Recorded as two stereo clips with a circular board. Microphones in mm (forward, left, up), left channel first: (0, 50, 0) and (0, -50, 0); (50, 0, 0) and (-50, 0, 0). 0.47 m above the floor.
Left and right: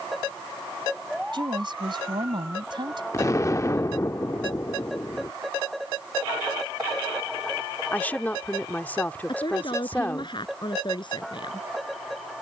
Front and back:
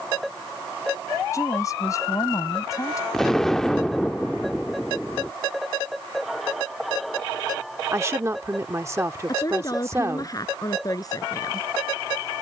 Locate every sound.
1.3 s a woman speaking: 55° right
3.1 s an explosion: 80° left
7.9 s a woman speaking: 150° left
9.3 s a woman speaking: 55° left